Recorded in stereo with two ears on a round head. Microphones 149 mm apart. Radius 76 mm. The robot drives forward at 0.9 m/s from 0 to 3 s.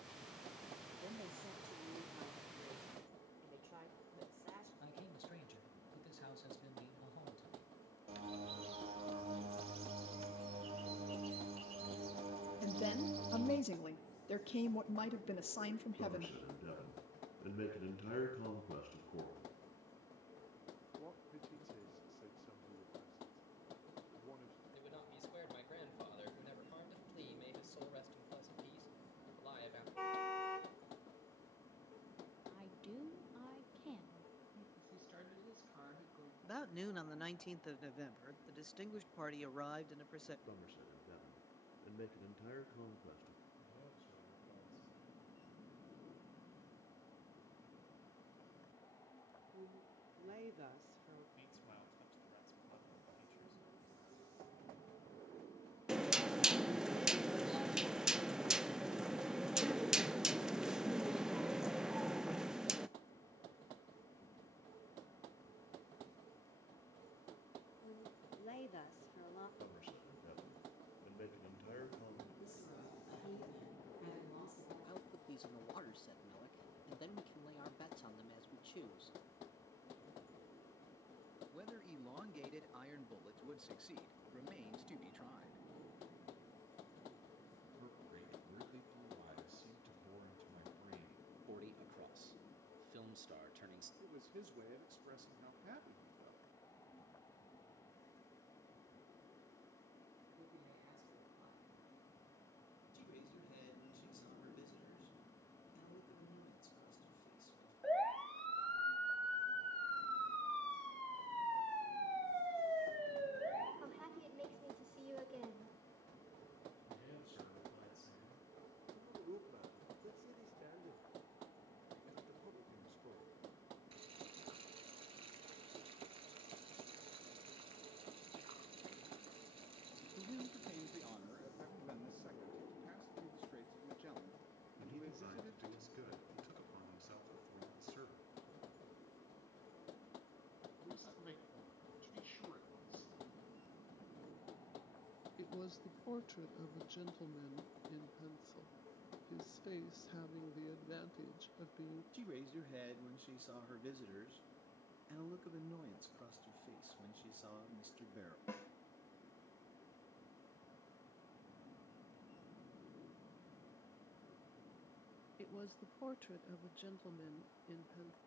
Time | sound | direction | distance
1.0 | a woman speaking | 35° right (ahead or behind) | 1.3 m
4.8 | a man speaking | 70° left (ahead or behind) | 3.5 m
8.1 | a bird | 40° right (ahead or behind) | 1.6 m
12.6 | a woman speaking | 40° left (ahead or behind) | 1.1 m
16.0 | a man speaking | 55° left (ahead or behind) | 6.5 m
21.0 | a man speaking | centre (ahead or behind) | 1.0 m
24.7 | a man speaking | 45° left (ahead or behind) | 2.5 m
29.9 | a car horn | 5° left (ahead or behind) | 5.5 m
32.5 | a woman speaking | 5° right (ahead or behind) | 0.8 m
34.8 | a woman speaking | 10° right (ahead or behind) | 5 m
36.4 | a man speaking | 5° left (ahead or behind) | 0.5 m
40.5 | a man speaking | 60° left (ahead or behind) | 1.3 m
43.6 | a man speaking | 40° left (ahead or behind) | 3 m
49.5 | a woman speaking | 45° right (ahead or behind) | 1.7 m
51.4 | a man speaking | 40° left (ahead or behind) | 3.5 m
55.9 | knocking | 5° right (ahead or behind) | 0.5 m
67.8 | a woman speaking | 45° left (ahead or behind) | 1.6 m
69.6 | a man speaking | 60° left (ahead or behind) | 3.5 m
72.4 | a woman speaking | 75° left (ahead or behind) | 6.5 m
74.8 | a man speaking | 30° left (ahead or behind) | 1.0 m
81.5 | a man speaking | 5° right (ahead or behind) | 0.5 m
87.8 | a man speaking | 40° right (ahead or behind) | 4 m
91.5 | a man speaking | 55° right (ahead or behind) | 1.7 m
94.0 | a man speaking | 55° right (ahead or behind) | 1.4 m
100.3 | a man speaking | 20° right (ahead or behind) | 5.5 m
102.9 | a man speaking | 65° left (ahead or behind) | 6.5 m
107.8 | a siren | 5° left (ahead or behind) | 4 m
113.8 | a woman speaking | 5° right (ahead or behind) | 2.5 m
116.9 | a man speaking | 65° left (ahead or behind) | 9 m
119.0 | a man speaking | 40° right (ahead or behind) | 2.5 m
123.9 | boiling | 35° right (ahead or behind) | 2 m
130.2 | a man speaking | 10° right (ahead or behind) | 0.9 m
134.8 | a man speaking | 65° right (ahead or behind) | 7 m
140.8 | a man speaking | 10° left (ahead or behind) | 5.5 m
145.4 | a woman speaking | 25° left (ahead or behind) | 0.6 m
152.1 | a man speaking | 10° right (ahead or behind) | 1.0 m
158.5 | a snare drum | 15° left (ahead or behind) | 1.5 m
165.4 | a woman speaking | 10° left (ahead or behind) | 0.7 m